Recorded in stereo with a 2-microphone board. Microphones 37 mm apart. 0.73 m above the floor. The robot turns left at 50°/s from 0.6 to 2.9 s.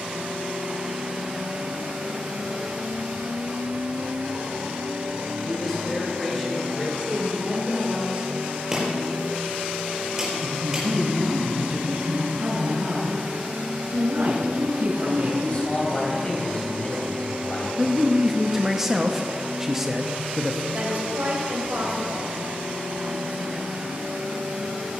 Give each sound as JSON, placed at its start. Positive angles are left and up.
{"t": 5.4, "sound": "a man speaking", "side_deg": 10, "distance_m": 4.0}
{"t": 7.0, "sound": "a woman speaking", "side_deg": -35, "distance_m": 2.5}
{"t": 8.7, "sound": "chopping", "side_deg": -20, "distance_m": 4.0}
{"t": 10.4, "sound": "a woman speaking", "side_deg": -80, "distance_m": 3.5}
{"t": 15.4, "sound": "a man speaking", "side_deg": 35, "distance_m": 3.0}
{"t": 17.8, "sound": "a man speaking", "side_deg": -10, "distance_m": 0.8}
{"t": 20.7, "sound": "a woman speaking", "side_deg": -55, "distance_m": 3.0}